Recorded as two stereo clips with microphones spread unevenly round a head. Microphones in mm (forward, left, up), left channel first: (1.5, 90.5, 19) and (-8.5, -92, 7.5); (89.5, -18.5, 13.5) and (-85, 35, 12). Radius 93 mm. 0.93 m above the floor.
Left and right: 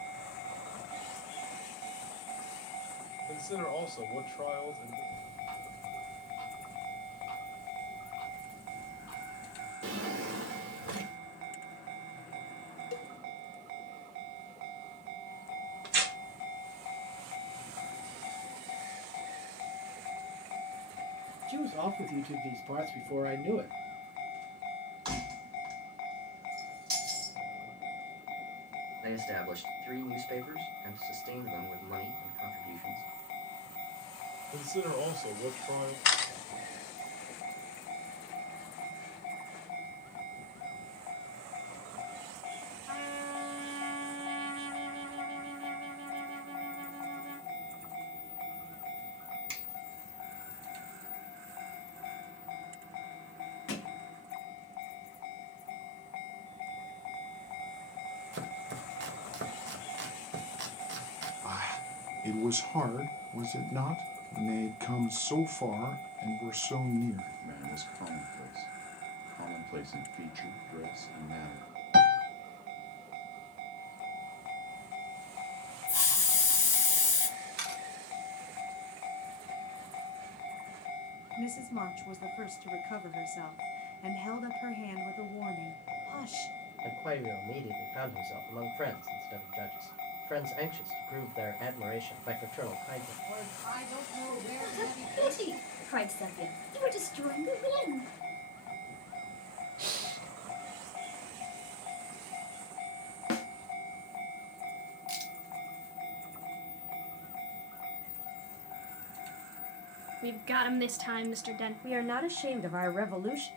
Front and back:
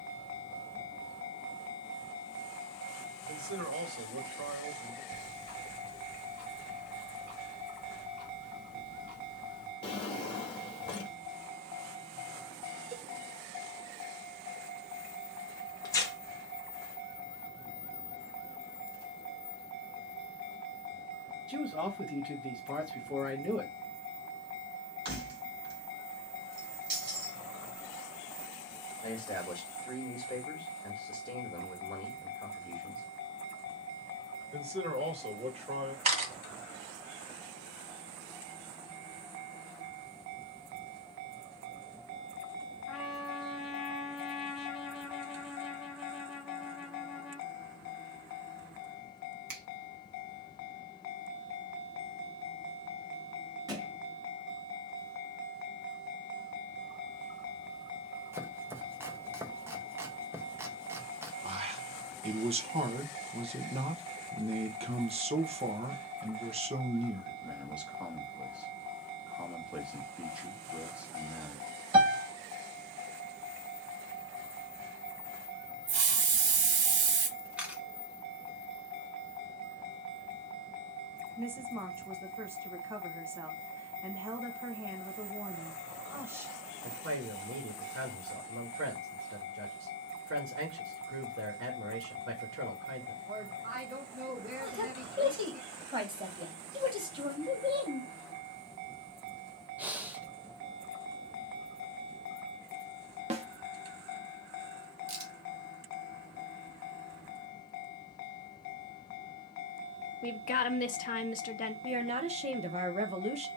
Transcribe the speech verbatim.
Consider also what trials and She was off with each of these parts before I knew it. I established three newspapers and sustained them with money and contributions. Consider also what trial... It was hard, was it not? And they had come so far and were so near. Man was commonplace. Commonplace in feature, dress, and manner. Missus March was the first to recover herself and held up her hand with a warning. Hush! Aquario immediately found himself among friends instead of judges. Friends anxious to prove their admiration by fraternal kindness. I don't know where the heavy pity, cried Sepia. You were destroying the wind. We've got him this time, Mister Dent. We are not ashamed of our revolution.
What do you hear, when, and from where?
3.3 s a man speaking: 155° left, 1.3 m
5.1 s ticking: 165° right, 2 m
9.8 s a drawer: 75° right, 1.1 m
12.9 s a cowbell: 105° left, 0.6 m
15.8 s tearing paper: 90° right, 1.2 m
21.5 s a man speaking: 115° right, 1.1 m
25.1 s keys jangling: 160° right, 2.0 m
29.0 s a man speaking: 85° right, 1.5 m
34.5 s a man speaking: 140° right, 1.6 m
36.0 s a camera shutter: 105° left, 1.9 m
42.9 s a trumpet: 110° right, 1.1 m
49.5 s a finger snap: 155° right, 1.3 m
53.7 s a thud: 90° left, 1.4 m
58.3 s chopping: 120° right, 0.7 m
61.4 s a man speaking: 160° right, 0.9 m
67.4 s a man speaking: 115° right, 1.1 m
71.9 s a piano: 135° right, 1.6 m
75.9 s a hiss: 160° left, 1.2 m
77.6 s a camera shutter: 115° right, 1.4 m
81.4 s a woman speaking: 95° left, 1.0 m
86.8 s a man speaking: 165° left, 1.4 m
93.3 s a woman speaking: 165° right, 2 m
94.6 s a woman speaking: 100° left, 2 m
99.8 s breathing: 120° right, 0.6 m
103.3 s a snare drum: 105° left, 0.7 m
105.1 s a crack: 160° right, 2 m
110.2 s a woman speaking: 65° right, 0.7 m
111.8 s a woman speaking: 160° right, 0.7 m